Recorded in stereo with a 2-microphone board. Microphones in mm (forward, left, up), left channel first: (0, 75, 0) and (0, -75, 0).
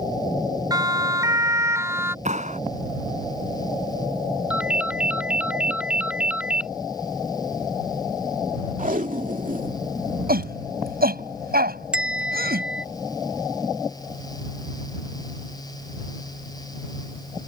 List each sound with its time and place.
0.7 s a siren: 25° right (ahead or behind); by 2.1 s 15° right (ahead or behind)
2.2 s a clap: 50° right (ahead or behind)
4.5 s a ringtone: 10° right (ahead or behind)
8.8 s tape being pulled: 60° right (ahead or behind)
10.3 s a shout: 80° right
11.9 s a bell: 5° right (ahead or behind)